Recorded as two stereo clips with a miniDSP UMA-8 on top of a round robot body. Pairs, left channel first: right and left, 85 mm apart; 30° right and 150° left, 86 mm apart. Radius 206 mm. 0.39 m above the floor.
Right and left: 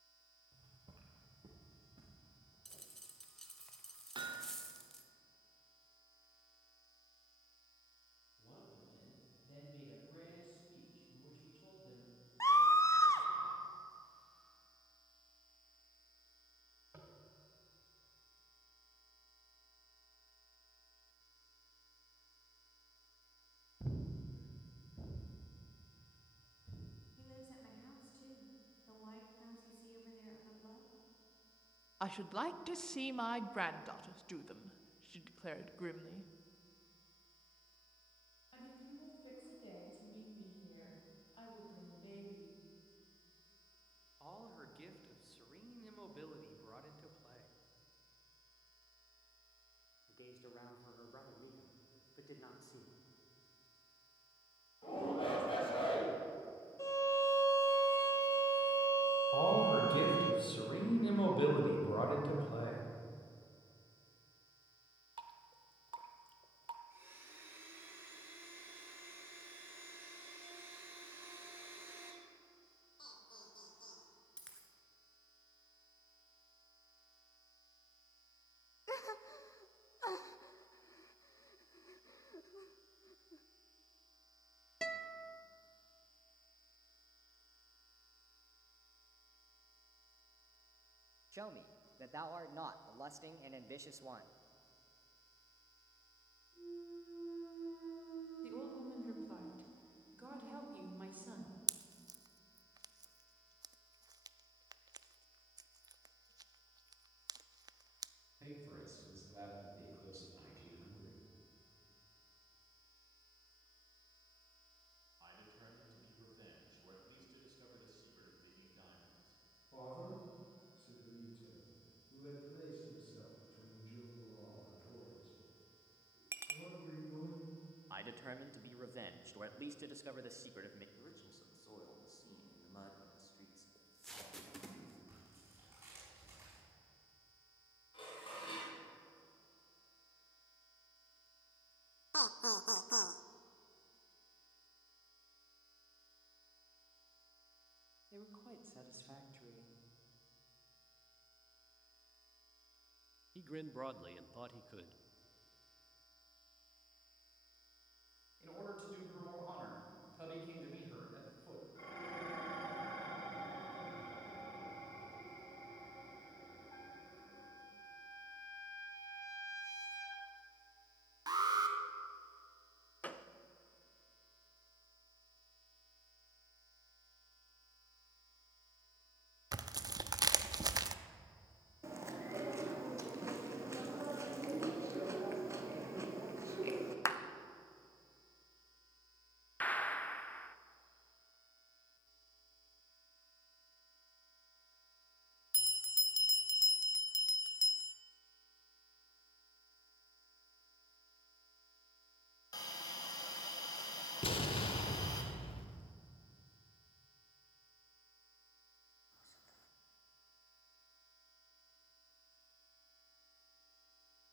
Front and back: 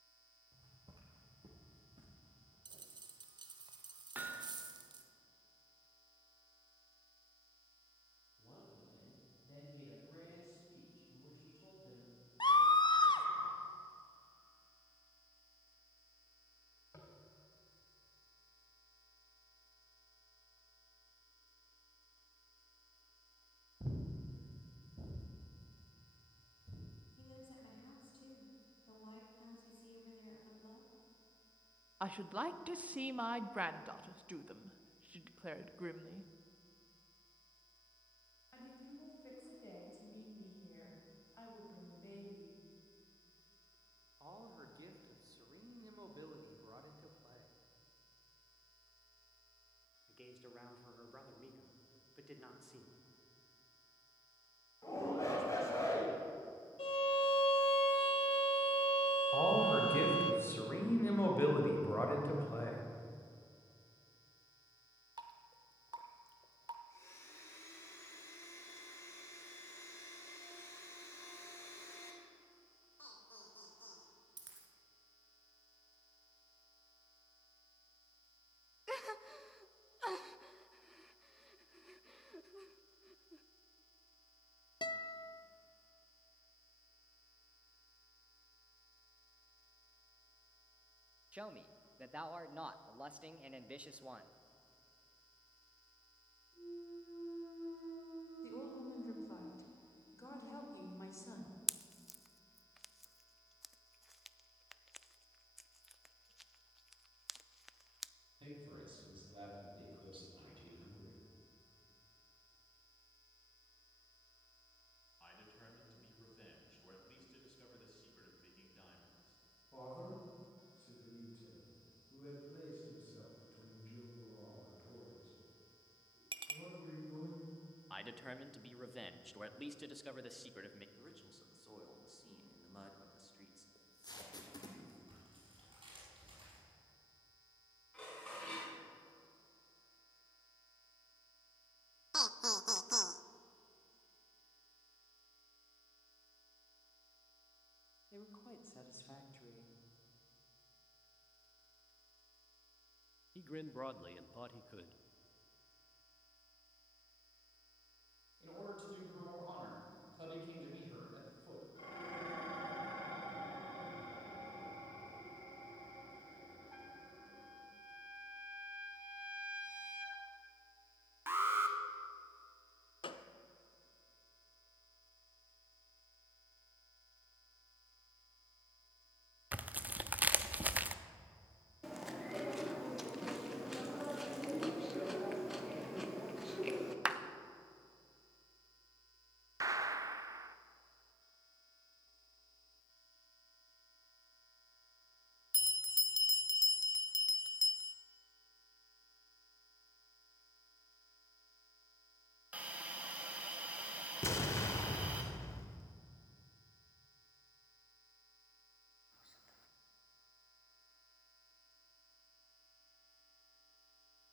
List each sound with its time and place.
0.5 s footsteps: 110° left, 2.5 m; by 2.5 s 120° left, 4 m
2.6 s a dropped coin: 175° right, 0.9 m
4.2 s hammering: 80° left, 1.6 m
8.4 s a man speaking: 85° right, 3.5 m
12.4 s a scream: 40° right, 1.4 m
16.9 s tapping: 25° left, 2.5 m
23.8 s breathing: 165° right, 1.5 m
27.2 s a woman speaking: 25° right, 4 m
32.0 s a woman speaking: 165° right, 0.8 m
38.5 s a woman speaking: 85° right, 4.5 m
44.2 s a man speaking: straight behind, 1.7 m
50.1 s a man speaking: 125° right, 2 m
54.8 s a shout: 85° right, 3.5 m
56.8 s a violin: 35° right, 0.6 m
59.3 s a man speaking: 95° right, 2.5 m
65.2 s dripping: 110° left, 0.9 m
66.9 s a blender: 25° left, 3 m
73.0 s laughter: 100° right, 3 m
74.4 s a dropped coin: 170° right, 1.2 m
78.9 s a gasp: 125° right, 0.7 m
84.8 s a guitar: 10° right, 0.9 m
91.3 s a man speaking: 85° left, 0.9 m
96.5 s a clunk: 170° left, 4.5 m
98.4 s a woman speaking: 20° left, 2.5 m
101.7 s a pop: 60° left, 0.5 m
108.4 s a man speaking: 145° left, 5.5 m
115.2 s a man speaking: 50° left, 3.5 m
119.7 s a man speaking: 105° right, 5 m
126.3 s a clink: 150° left, 0.7 m
127.9 s a man speaking: 60° left, 1.1 m
131.0 s a man speaking: 125° right, 2 m
133.8 s tape being pulled: 5° right, 2.5 m
135.1 s tearing paper: 155° left, 6 m
137.9 s dishes clattering: 110° right, 4 m
142.1 s laughter: 130° right, 0.8 m
148.1 s a woman speaking: 30° left, 1.7 m
153.3 s a man speaking: 15° left, 0.8 m
158.4 s a man speaking: 160° left, 4.5 m
161.8 s dishes clattering: 50° right, 4.5 m
166.7 s a trumpet: 135° right, 2 m
171.3 s an alarm: 95° left, 1.6 m
173.0 s a gunshot: 15° right, 0.7 m
179.5 s tearing paper: 85° left, 0.8 m
181.8 s chewing: 65° left, 1.6 m
187.1 s a clap: 135° right, 1.0 m
189.6 s a gunshot: 160° right, 0.6 m
195.5 s a bell: 60° right, 0.9 m
202.5 s a hiss: 135° right, 0.5 m
204.2 s an explosion: 90° right, 0.6 m
209.1 s whispering: 135° right, 1.5 m